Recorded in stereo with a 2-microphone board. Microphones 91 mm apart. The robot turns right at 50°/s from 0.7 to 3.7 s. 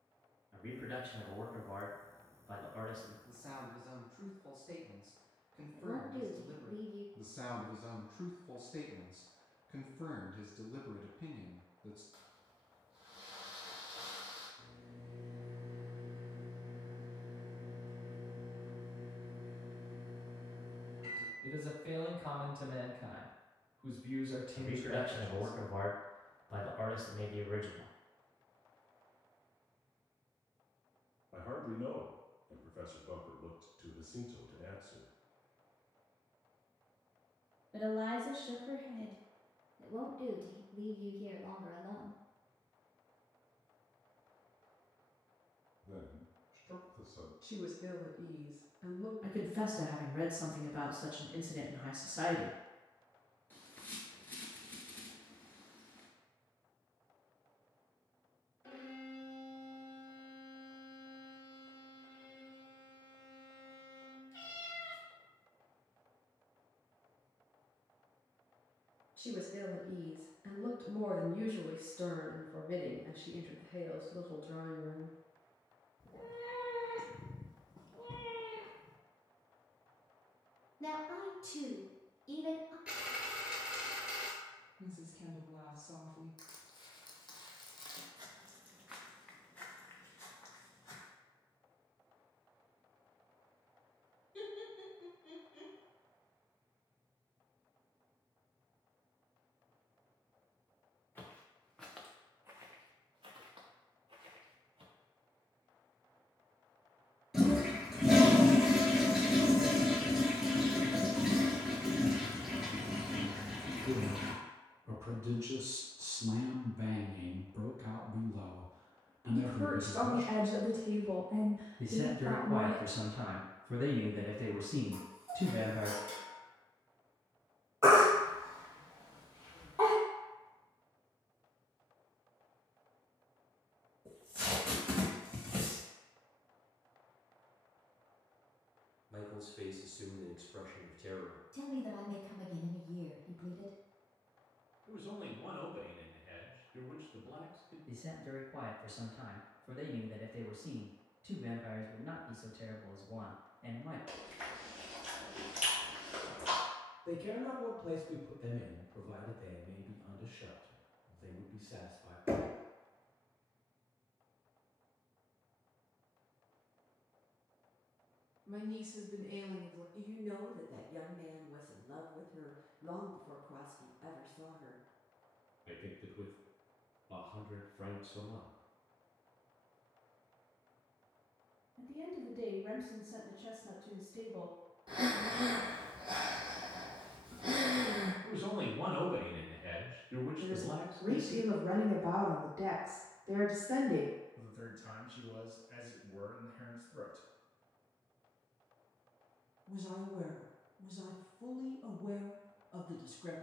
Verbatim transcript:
A reproduction of a work of art by the artist. The sound of his own truthful statements confirmed his deliberate. The sound of his own truthful statements confirmed his deliberate opinion that's. It is a failing common to mankind, whose views are tinged. Reproduction of a work of art by the artist that made the original. I hardly know, and Professor Bumper looked to Jacinto to answer. But Eliza shook her head. It won't do to leave you here longer alone. Then struck the sun. She was ill at ease and looked. I confess to having read something about such an incident in high society. She was ill at ease, and looked more than usually stern and forbidding as she entered the Hales' little drawing room. Now I, too, even I... Missus Kendall laughed softly. A prodigious slam-banging broke out below, and they perched on the edge of the table, and they sat very quiet for some time, for they knew that if they were seen, two vampires. Michael's face assumed an expression of terror. Tell me that I may come again in a year, he pleaded. There was only one opening in the hedge, through which the blacks could... They sat very quiet for some time, for they knew that if they were seen, two vampires would not be so terrible as one, and might... They care not what place we put them in, provided they may be under shelter. They would be satisfied. My niece has been ailing. You know that that young man was in love with her long before Krosky ever saw her. I think that with a hundred francs a month. At the end of the day, Remsen sent the chestnut to his stable. There was only one opening in the hedge, through which the blacks... There was a great deal of running about on the decks. They are descending. For the third time she was, as it were, in the heron's throat. Was I aware, was I fully aware of the discrepancy?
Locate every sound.
0.5 s a man speaking: 20° right (ahead or behind), 1.6 m; by 3.1 s 5° left (ahead or behind), 1.6 m
3.2 s a man speaking: 15° right (ahead or behind), 1.1 m; by 6.7 s 10° right (ahead or behind), 1.1 m
5.7 s a woman speaking: 30° left (ahead or behind), 1.3 m
7.2 s a man speaking: 10° left (ahead or behind), 1.8 m
12.1 s crumpling: 15° right (ahead or behind), 1.3 m
14.6 s a microwave: 40° right (ahead or behind), 1.2 m
21.4 s a man speaking: 10° right (ahead or behind), 1.9 m
24.6 s a man speaking: 10° left (ahead or behind), 1.3 m
31.3 s a man speaking: 10° right (ahead or behind), 1.6 m
37.7 s a woman speaking: 5° right (ahead or behind), 1.6 m
39.8 s a woman speaking: 25° left (ahead or behind), 1.4 m
45.8 s a man speaking: 40° right (ahead or behind), 1.6 m
47.4 s a woman speaking: 35° left (ahead or behind), 1.9 m
49.2 s a woman speaking: 15° right (ahead or behind), 1.3 m
53.5 s a bird: 20° left (ahead or behind), 0.6 m
58.6 s a violin: 25° left (ahead or behind), 1.2 m
64.3 s a cat meowing: 30° left (ahead or behind), 0.9 m
69.2 s a woman speaking: 20° left (ahead or behind), 1.1 m
76.0 s a cat meowing: 45° left (ahead or behind), 0.5 m
80.8 s a woman speaking: 30° left (ahead or behind), 1.9 m
82.9 s a dropped coin: 10° right (ahead or behind), 0.8 m
84.8 s a woman speaking: 10° right (ahead or behind), 1.7 m
86.4 s crushing: 55° left (ahead or behind), 0.6 m
88.2 s footsteps: 50° right (ahead or behind), 0.6 m; by 91.1 s 40° left (ahead or behind), 1.4 m
94.3 s laughter: 5° left (ahead or behind), 1.6 m
101.2 s footsteps: 20° left (ahead or behind), 0.9 m; by 104.9 s 80° right, 1.3 m
107.3 s a toilet flushing: 5° right (ahead or behind), 0.6 m
113.8 s a man speaking: 35° right (ahead or behind), 1.3 m
119.3 s a woman speaking: 25° right (ahead or behind), 1.2 m
121.8 s a man speaking: 30° right (ahead or behind), 1.9 m
124.9 s a chime: 20° right (ahead or behind), 1.6 m
127.8 s a baby crying: 30° right (ahead or behind), 1.0 m
134.1 s tape being pulled: 25° right (ahead or behind), 1.3 m
139.1 s a man speaking: centre (ahead or behind), 1.2 m
141.5 s a woman speaking: 30° left (ahead or behind), 1.2 m
144.9 s a man speaking: 20° right (ahead or behind), 1.1 m
147.9 s a man speaking: 25° right (ahead or behind), 1.7 m
154.1 s chewing: 10° right (ahead or behind), 1.4 m
157.1 s a man speaking: 5° right (ahead or behind), 2.0 m
162.3 s knocking: 25° right (ahead or behind), 0.8 m
168.5 s a woman speaking: 20° right (ahead or behind), 1.2 m
169.9 s a woman speaking: 15° left (ahead or behind), 1.3 m
175.7 s a man speaking: 15° left (ahead or behind), 1.2 m
181.8 s a woman speaking: 20° right (ahead or behind), 1.6 m
184.9 s breathing: 70° right (ahead or behind), 0.7 m
188.2 s a man speaking: 10° right (ahead or behind), 1.1 m
190.4 s a woman speaking: 35° right (ahead or behind), 1.3 m
194.4 s a man speaking: 10° left (ahead or behind), 1.5 m
199.7 s a woman speaking: 20° left (ahead or behind), 1.2 m